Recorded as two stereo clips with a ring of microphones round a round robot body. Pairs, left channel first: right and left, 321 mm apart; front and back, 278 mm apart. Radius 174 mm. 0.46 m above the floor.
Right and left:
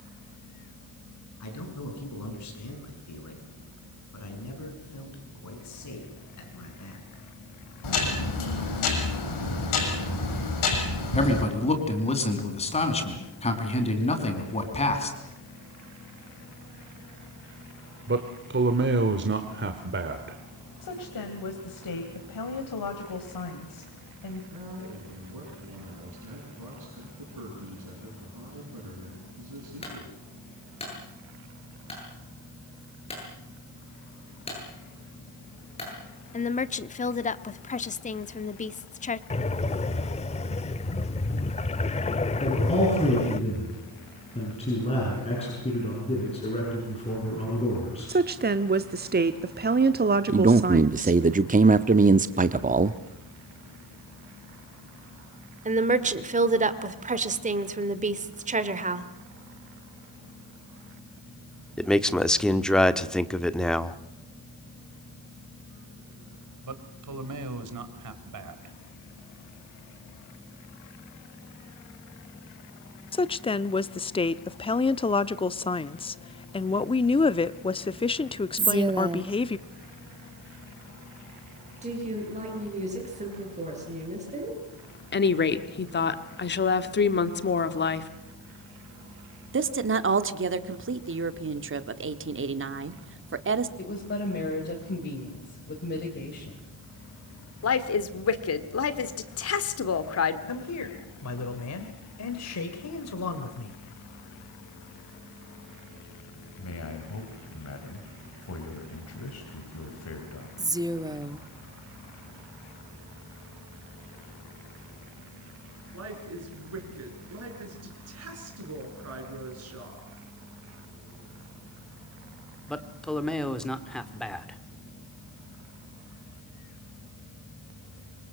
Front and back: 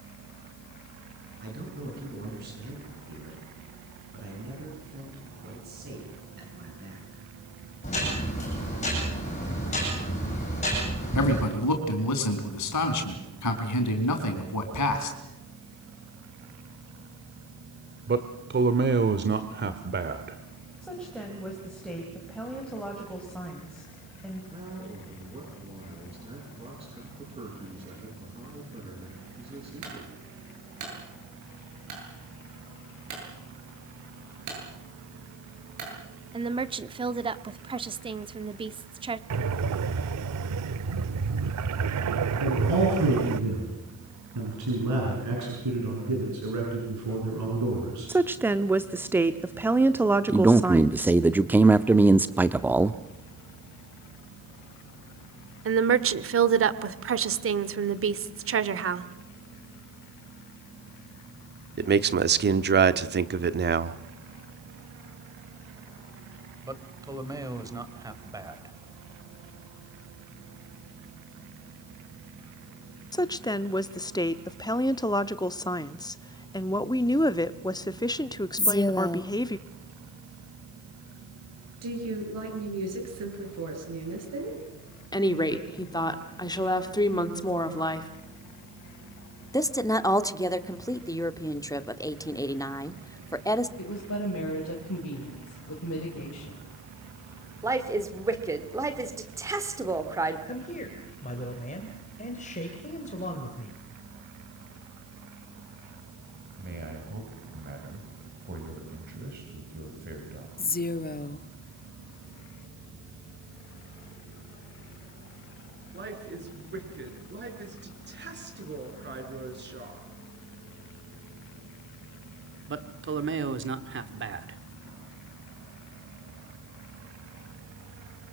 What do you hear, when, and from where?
1.4 s a man speaking: 120° right, 8 m
7.8 s ticking: 70° right, 7 m
11.2 s a man speaking: 20° right, 4 m
18.1 s a man speaking: 140° left, 1.5 m
20.8 s a woman speaking: 85° right, 2.5 m
24.5 s a man speaking: 110° left, 7.5 m
29.8 s a clunk: 160° right, 9 m
36.3 s a woman speaking: 130° right, 0.9 m
39.3 s breathing: 160° right, 0.8 m
42.4 s a man speaking: 160° right, 7 m
48.1 s a woman speaking: 105° left, 1.0 m
50.3 s a man speaking: 105° left, 0.8 m
55.6 s a woman speaking: 155° left, 1.3 m
61.8 s a man speaking: 175° right, 1.1 m
66.6 s a man speaking: 105° left, 2.5 m
73.1 s a woman speaking: 50° right, 0.7 m
78.6 s a woman speaking: 45° left, 0.8 m
81.8 s a woman speaking: 160° left, 9.5 m
85.1 s a woman speaking: 65° right, 1.4 m
89.5 s a woman speaking: 70° left, 1.3 m
93.8 s a woman speaking: 35° right, 3.5 m
97.6 s a woman speaking: 105° right, 1.9 m
100.5 s a man speaking: 65° right, 2.5 m
106.6 s a man speaking: 125° right, 3.5 m
110.6 s a woman speaking: 20° left, 1.1 m
115.9 s a woman speaking: 130° left, 6 m
122.7 s a man speaking: 175° right, 1.8 m